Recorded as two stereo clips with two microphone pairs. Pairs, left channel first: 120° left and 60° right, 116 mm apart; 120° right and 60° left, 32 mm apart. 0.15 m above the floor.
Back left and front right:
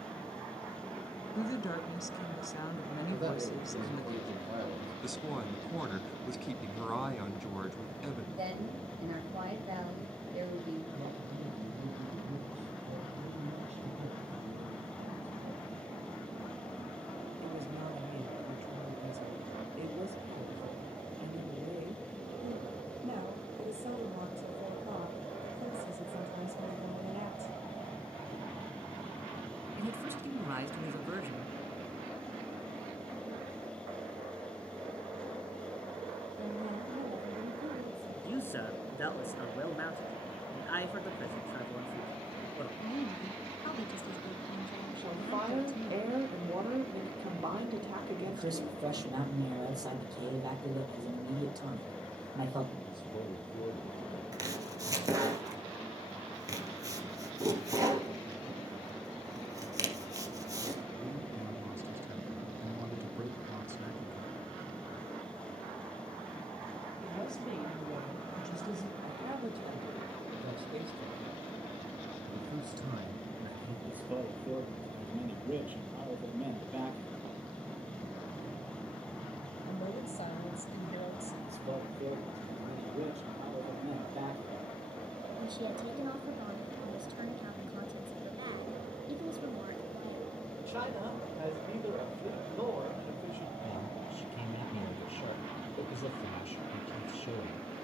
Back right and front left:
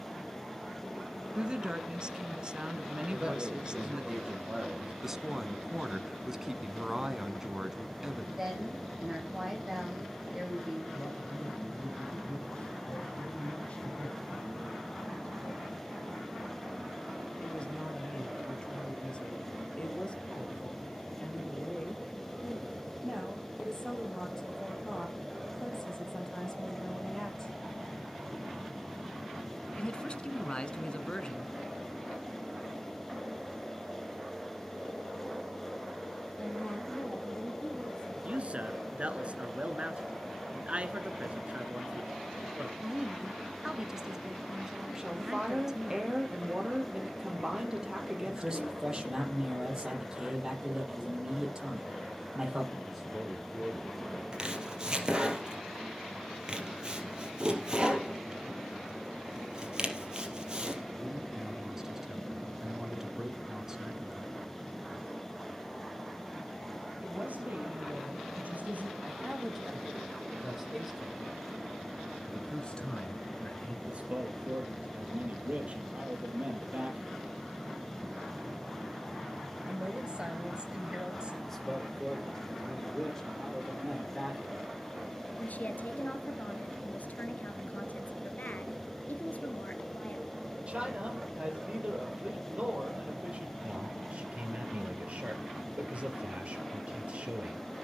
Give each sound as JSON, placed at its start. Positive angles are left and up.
{"t": 1.4, "sound": "a woman speaking", "azimuth_deg": 90, "distance_m": 1.2}
{"t": 3.1, "sound": "a man speaking", "azimuth_deg": -5, "distance_m": 5.5}
{"t": 5.0, "sound": "a woman speaking", "azimuth_deg": 25, "distance_m": 1.4}
{"t": 8.3, "sound": "a woman speaking", "azimuth_deg": -15, "distance_m": 7.5}
{"t": 10.9, "sound": "a man speaking", "azimuth_deg": -65, "distance_m": 5.0}
{"t": 17.4, "sound": "a woman speaking", "azimuth_deg": -60, "distance_m": 3.5}
{"t": 23.0, "sound": "a woman speaking", "azimuth_deg": -40, "distance_m": 5.0}
{"t": 29.8, "sound": "a man speaking", "azimuth_deg": -100, "distance_m": 1.3}
{"t": 36.4, "sound": "a woman speaking", "azimuth_deg": -55, "distance_m": 5.0}
{"t": 38.2, "sound": "a man speaking", "azimuth_deg": 60, "distance_m": 1.5}
{"t": 42.8, "sound": "a woman speaking", "azimuth_deg": 130, "distance_m": 2.0}
{"t": 45.0, "sound": "a woman speaking", "azimuth_deg": -10, "distance_m": 4.0}
{"t": 48.2, "sound": "a man speaking", "azimuth_deg": -5, "distance_m": 6.0}
{"t": 52.9, "sound": "a man speaking", "azimuth_deg": 150, "distance_m": 1.5}
{"t": 54.3, "sound": "chopping", "azimuth_deg": 0, "distance_m": 3.5}
{"t": 61.0, "sound": "a man speaking", "azimuth_deg": 0, "distance_m": 1.8}
{"t": 67.0, "sound": "a woman speaking", "azimuth_deg": 35, "distance_m": 4.0}
{"t": 69.0, "sound": "a man speaking", "azimuth_deg": -20, "distance_m": 5.0}
{"t": 72.3, "sound": "a man speaking", "azimuth_deg": -70, "distance_m": 1.5}
{"t": 73.9, "sound": "a man speaking", "azimuth_deg": 20, "distance_m": 3.5}
{"t": 79.7, "sound": "a woman speaking", "azimuth_deg": 115, "distance_m": 3.5}
{"t": 81.4, "sound": "a man speaking", "azimuth_deg": -35, "distance_m": 8.0}
{"t": 85.4, "sound": "a woman speaking", "azimuth_deg": -100, "distance_m": 2.0}
{"t": 90.7, "sound": "a man speaking", "azimuth_deg": 10, "distance_m": 6.0}
{"t": 93.6, "sound": "a man speaking", "azimuth_deg": 100, "distance_m": 2.5}